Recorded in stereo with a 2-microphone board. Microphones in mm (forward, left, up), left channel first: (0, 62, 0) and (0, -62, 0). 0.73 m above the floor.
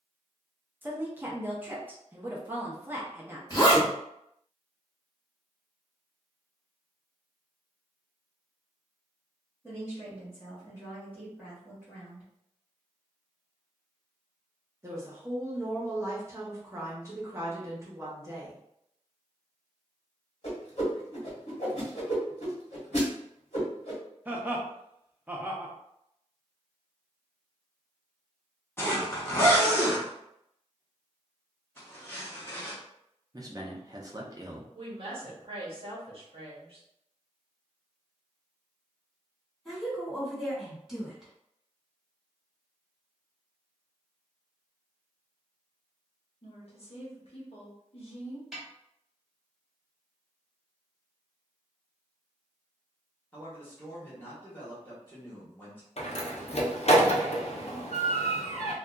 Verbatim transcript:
Suddenly, Cap'n Bill tripped and would have fallen flat had not... The mink straightened himself and, drawing a deep breath, looked round. There was a whole normal lifetime of crime to be crowded into one day. Miss Bennet had slept ill. We mustn't pray selfish prayers. Now you go over there and do it. In order to save the people, Jean. However, the storm had not developed up to noon when...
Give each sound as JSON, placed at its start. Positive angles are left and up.
{"t": 0.8, "sound": "a woman speaking", "side_deg": -15, "distance_m": 0.7}
{"t": 3.5, "sound": "a zipper", "side_deg": 30, "distance_m": 1.3}
{"t": 9.6, "sound": "a woman speaking", "side_deg": -15, "distance_m": 1.3}
{"t": 14.8, "sound": "a woman speaking", "side_deg": -25, "distance_m": 1.0}
{"t": 20.4, "sound": "a whoosh", "side_deg": 60, "distance_m": 1.4}
{"t": 24.2, "sound": "laughter", "side_deg": -15, "distance_m": 0.6}
{"t": 28.8, "sound": "a zipper", "side_deg": 20, "distance_m": 0.9}
{"t": 33.3, "sound": "a man speaking", "side_deg": -30, "distance_m": 0.6}
{"t": 34.7, "sound": "a woman speaking", "side_deg": -50, "distance_m": 1.1}
{"t": 39.6, "sound": "a woman speaking", "side_deg": 0, "distance_m": 1.6}
{"t": 46.4, "sound": "a woman speaking", "side_deg": 55, "distance_m": 1.1}
{"t": 48.5, "sound": "a snare drum", "side_deg": -5, "distance_m": 0.9}
{"t": 53.3, "sound": "a man speaking", "side_deg": 15, "distance_m": 1.2}
{"t": 56.0, "sound": "a door slam", "side_deg": 60, "distance_m": 0.6}